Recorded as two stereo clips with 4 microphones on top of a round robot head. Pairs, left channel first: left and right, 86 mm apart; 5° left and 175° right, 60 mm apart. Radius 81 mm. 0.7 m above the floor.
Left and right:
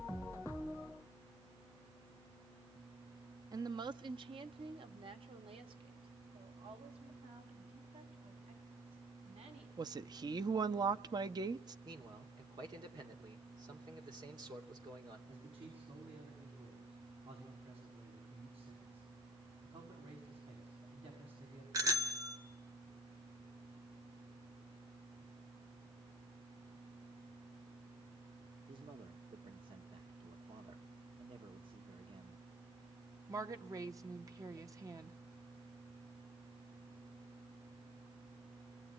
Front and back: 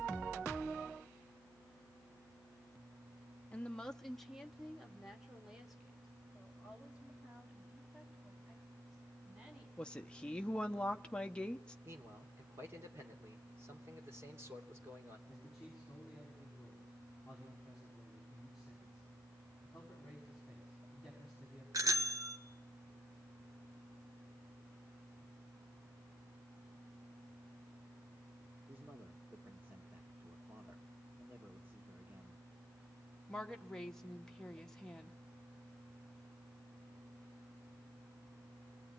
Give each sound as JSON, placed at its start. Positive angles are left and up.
{"t": 3.5, "sound": "a woman speaking", "azimuth_deg": -60, "distance_m": 0.8}
{"t": 9.8, "sound": "a woman speaking", "azimuth_deg": -65, "distance_m": 0.8}
{"t": 11.8, "sound": "a man speaking", "azimuth_deg": -125, "distance_m": 3.0}
{"t": 15.3, "sound": "a man speaking", "azimuth_deg": -85, "distance_m": 6.0}
{"t": 21.7, "sound": "a bicycle bell", "azimuth_deg": -145, "distance_m": 2.0}
{"t": 28.7, "sound": "a man speaking", "azimuth_deg": -110, "distance_m": 1.6}
{"t": 33.3, "sound": "a woman speaking", "azimuth_deg": -70, "distance_m": 1.4}